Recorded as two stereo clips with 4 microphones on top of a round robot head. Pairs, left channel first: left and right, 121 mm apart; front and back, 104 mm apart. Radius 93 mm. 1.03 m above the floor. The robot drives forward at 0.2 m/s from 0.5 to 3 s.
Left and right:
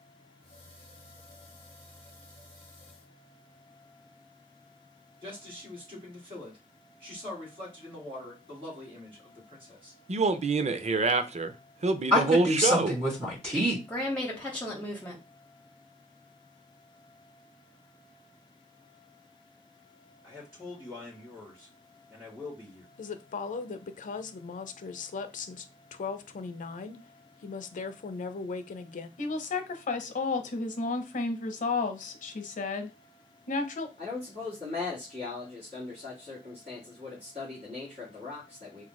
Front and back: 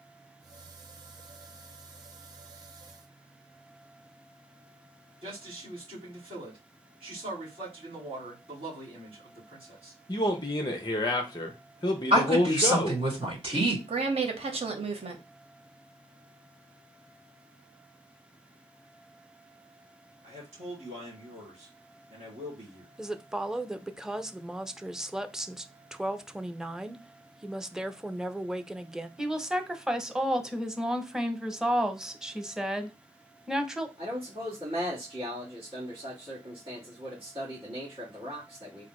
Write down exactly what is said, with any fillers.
Just as she was stooping to fill it, she saw reflected in the water the lovely image of the princess. You won't be in it hereafter. He'll be the I whole show. I could do something with my teeth. Graham made a petulant movement. I have told you I am yours, and I will be yours. Does it follow that because the monster has slept since twelve twenty-nine, he must therefore never waken again? He will sacrifice all to his long-framed resolves, she said. Natural... I don't suppose the maddest geologist under such circumstances would have studied the nature of the rocks that we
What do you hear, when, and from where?
5.2 s a man speaking: 140° right, 2.5 m
10.1 s a man speaking: 60° right, 0.5 m
12.1 s a woman speaking: 135° right, 2.5 m
13.9 s a woman speaking: 170° left, 1.1 m
20.2 s a man speaking: 170° right, 2.5 m
23.0 s a woman speaking: 95° left, 0.5 m
29.2 s a woman speaking: 95° left, 0.7 m
34.0 s a man speaking: 140° right, 1.8 m